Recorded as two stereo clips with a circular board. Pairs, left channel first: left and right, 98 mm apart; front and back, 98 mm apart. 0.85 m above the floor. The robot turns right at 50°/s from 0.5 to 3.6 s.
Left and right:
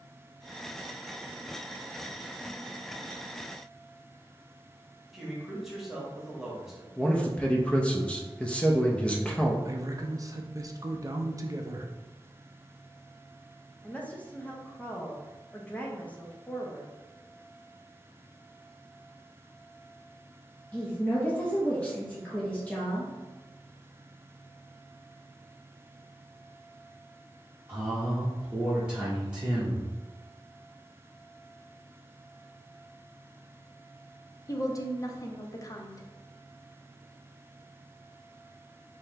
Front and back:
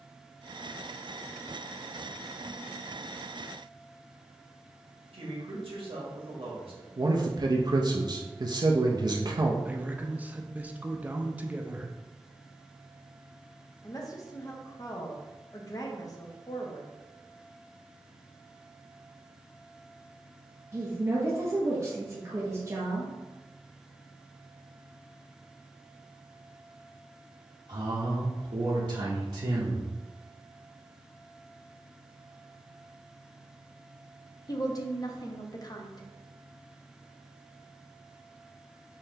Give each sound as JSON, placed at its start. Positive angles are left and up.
{"t": 5.1, "sound": "a man speaking", "azimuth_deg": -175, "distance_m": 1.5}
{"t": 7.0, "sound": "a man speaking", "azimuth_deg": 165, "distance_m": 0.5}
{"t": 9.7, "sound": "a woman speaking", "azimuth_deg": -115, "distance_m": 0.5}
{"t": 13.8, "sound": "a woman speaking", "azimuth_deg": 25, "distance_m": 0.9}
{"t": 20.7, "sound": "a woman speaking", "azimuth_deg": 155, "distance_m": 0.9}
{"t": 27.7, "sound": "a man speaking", "azimuth_deg": -170, "distance_m": 0.9}
{"t": 34.5, "sound": "a woman speaking", "azimuth_deg": 40, "distance_m": 0.7}